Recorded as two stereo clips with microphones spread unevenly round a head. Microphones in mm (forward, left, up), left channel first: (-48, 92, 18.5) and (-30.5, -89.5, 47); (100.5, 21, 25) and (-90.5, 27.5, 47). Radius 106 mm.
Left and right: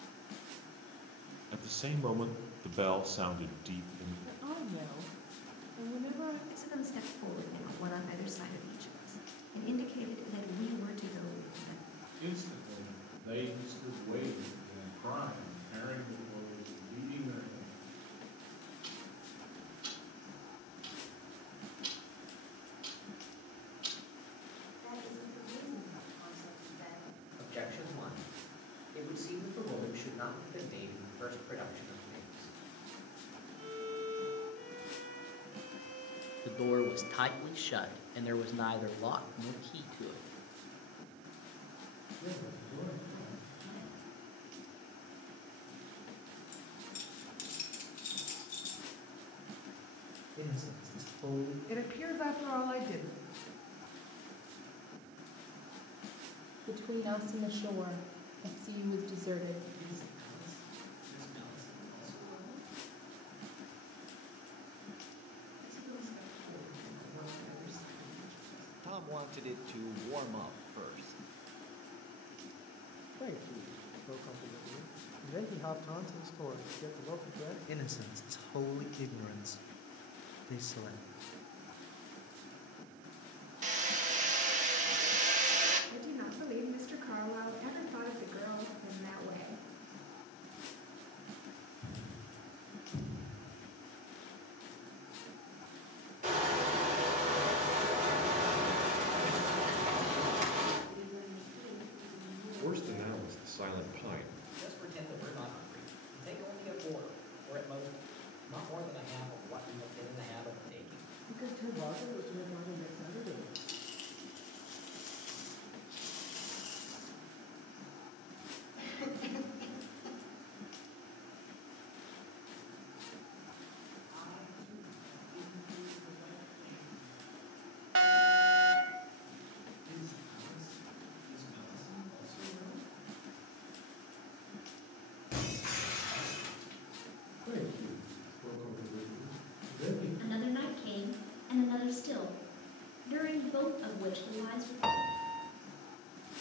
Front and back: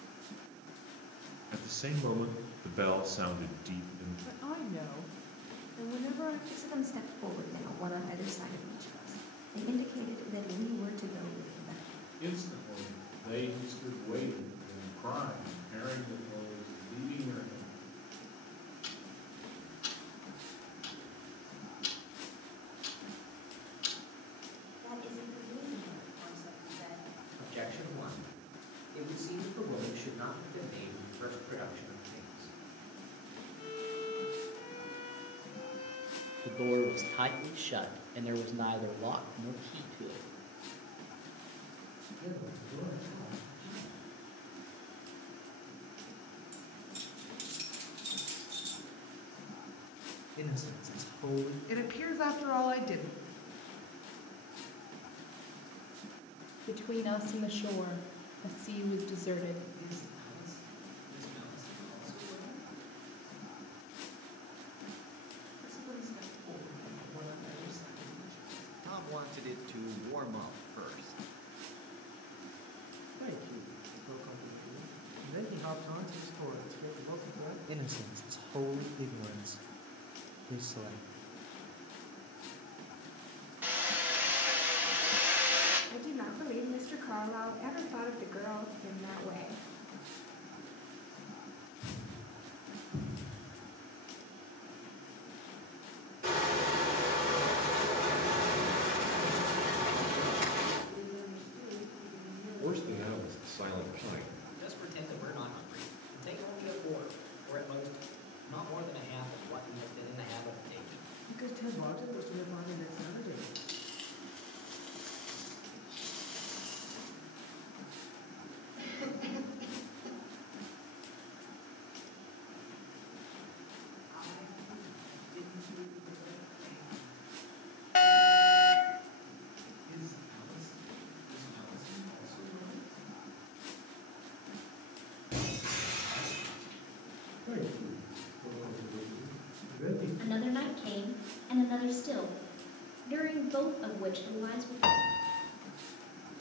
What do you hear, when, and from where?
1.5 s a man speaking: 140° right, 0.5 m
4.2 s a woman speaking: 75° right, 0.5 m
6.5 s a woman speaking: 105° left, 1.5 m
12.2 s a man speaking: 90° right, 1.7 m
18.8 s ticking: 25° right, 1.9 m
24.8 s a woman speaking: 115° left, 3.5 m
27.4 s a man speaking: 170° left, 4 m
33.6 s a violin: 60° right, 1.0 m
36.5 s a man speaking: 125° left, 0.7 m
42.2 s a man speaking: 140° left, 3.5 m
46.5 s keys jangling: 145° left, 1.9 m
50.4 s a man speaking: 15° right, 1.4 m
51.7 s a woman speaking: 10° left, 1.0 m
56.7 s a woman speaking: 50° right, 0.5 m
59.8 s a man speaking: 110° right, 2.5 m
65.6 s a woman speaking: 110° right, 1.6 m
68.8 s a man speaking: 145° right, 0.6 m
73.2 s a man speaking: 170° left, 0.8 m
77.7 s a man speaking: 110° left, 0.6 m
83.6 s hammering: 105° right, 0.7 m
85.9 s a woman speaking: 95° right, 1.8 m
91.8 s a thud: 165° left, 1.7 m
96.2 s crushing: 130° right, 2.5 m
100.9 s a woman speaking: 130° right, 3 m
102.6 s a man speaking: 130° right, 1.0 m
104.6 s a man speaking: straight ahead, 1.6 m
111.3 s a man speaking: 5° left, 1.0 m
113.5 s a dropped coin: 95° left, 0.9 m
118.8 s a cough: 135° left, 3 m
124.1 s a man speaking: 135° right, 3 m
128.0 s an alarm: 55° right, 0.6 m
129.8 s a man speaking: 165° left, 2.5 m
135.3 s breaking glass: 140° left, 3 m
137.5 s a man speaking: 150° left, 3.5 m
140.2 s a woman speaking: 90° left, 1.7 m
144.8 s a piano: 10° left, 0.6 m